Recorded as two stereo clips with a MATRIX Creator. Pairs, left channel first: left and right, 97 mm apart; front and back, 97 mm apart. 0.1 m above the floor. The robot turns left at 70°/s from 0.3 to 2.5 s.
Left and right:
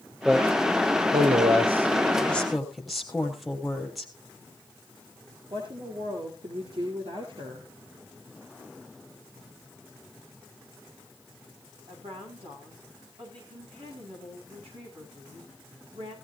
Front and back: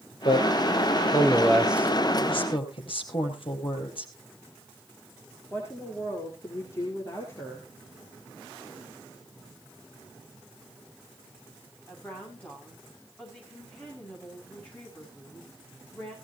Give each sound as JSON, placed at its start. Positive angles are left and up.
{"t": 0.2, "sound": "a man speaking", "azimuth_deg": 0, "distance_m": 5.5}
{"t": 2.3, "sound": "a woman speaking", "azimuth_deg": 15, "distance_m": 3.5}
{"t": 5.5, "sound": "a woman speaking", "azimuth_deg": -65, "distance_m": 4.5}
{"t": 11.9, "sound": "a woman speaking", "azimuth_deg": -80, "distance_m": 9.5}